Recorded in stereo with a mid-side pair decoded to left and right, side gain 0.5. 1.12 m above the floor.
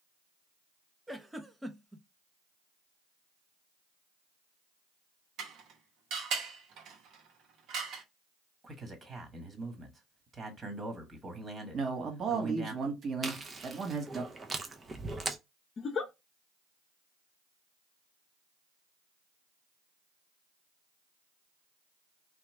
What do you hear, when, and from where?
1.1 s a giggle: 10° right, 0.6 m
5.4 s dishes clattering: 70° right, 0.9 m
8.6 s a man speaking: 25° right, 1.6 m
11.7 s a man speaking: 50° right, 1.3 m
13.2 s chewing: 25° right, 0.6 m
15.8 s a giggle: 45° left, 0.6 m